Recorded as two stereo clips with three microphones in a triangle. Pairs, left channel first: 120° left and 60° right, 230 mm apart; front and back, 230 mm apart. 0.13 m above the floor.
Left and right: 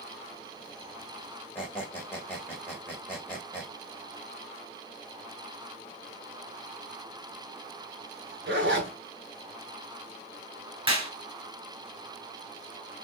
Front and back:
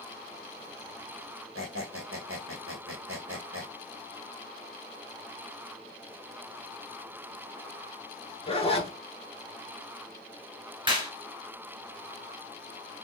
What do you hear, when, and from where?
1.6 s a squeak: 160° right, 1.4 m
8.5 s a zipper: 60° right, 0.8 m
10.9 s a clap: 120° right, 1.7 m